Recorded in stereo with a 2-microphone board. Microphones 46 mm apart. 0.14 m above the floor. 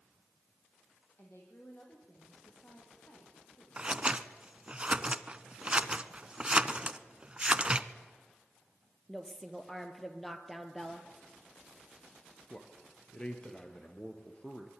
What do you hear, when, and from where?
1.2 s a woman speaking: 60° left (ahead or behind), 8 m; by 3.9 s 40° left (ahead or behind), 9.5 m
3.8 s scissors: 25° right (ahead or behind), 0.9 m
9.1 s a woman speaking: 10° left (ahead or behind), 3 m
12.5 s a man speaking: 25° left (ahead or behind), 3.5 m